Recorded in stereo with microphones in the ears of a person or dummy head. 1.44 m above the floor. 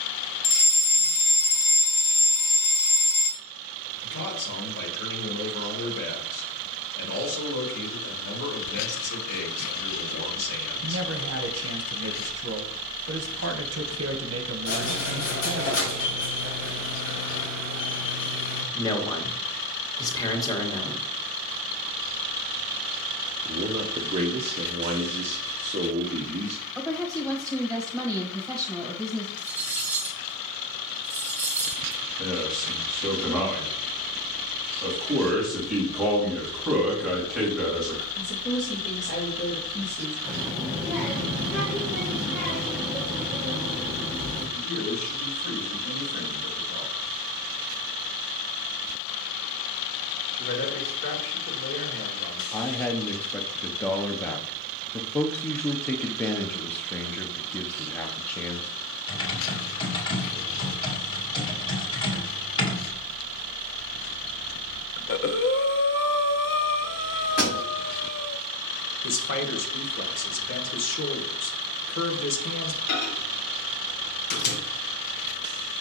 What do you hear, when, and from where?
0.4 s a fire alarm: 75° left (ahead or behind), 4 m
4.0 s a man speaking: 75° left (ahead or behind), 3 m
10.8 s a man speaking: 75° right (ahead or behind), 1.0 m
14.7 s a squeak: 65° left (ahead or behind), 1.8 m
18.7 s a man speaking: 20° left (ahead or behind), 1.7 m
23.4 s a man speaking: 35° right (ahead or behind), 0.9 m
26.8 s a woman speaking: 5° right (ahead or behind), 1.4 m
29.4 s cutlery clinking: 15° right (ahead or behind), 0.9 m
32.2 s a man speaking: centre (ahead or behind), 2.5 m
38.1 s a woman speaking: 25° left (ahead or behind), 2.5 m
40.2 s a child speaking: centre (ahead or behind), 3 m
44.5 s a man speaking: 85° left, 3.5 m
50.3 s a man speaking: 65° left (ahead or behind), 2.5 m
52.5 s a man speaking: 5° left (ahead or behind), 0.7 m
59.1 s typing on a keyboard: 25° left (ahead or behind), 1.9 m
65.0 s breathing: 65° left (ahead or behind), 0.5 m
67.4 s a pop: 50° left (ahead or behind), 2.5 m
69.0 s a man speaking: 70° left (ahead or behind), 1.5 m
72.9 s a microwave: 55° left (ahead or behind), 1.4 m